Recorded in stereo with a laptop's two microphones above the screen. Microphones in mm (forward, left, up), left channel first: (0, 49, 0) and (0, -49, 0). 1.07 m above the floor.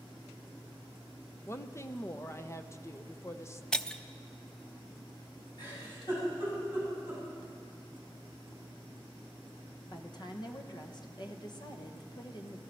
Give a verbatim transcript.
One thing more I have to do before this. By the time they were dressed, they had decided to put it in the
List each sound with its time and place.
1.5 s a woman speaking: 30° left (ahead or behind), 0.6 m
3.7 s breaking glass: 5° left (ahead or behind), 0.6 m
5.6 s a giggle: 50° left (ahead or behind), 6.5 m
9.9 s a woman speaking: 45° left (ahead or behind), 1.1 m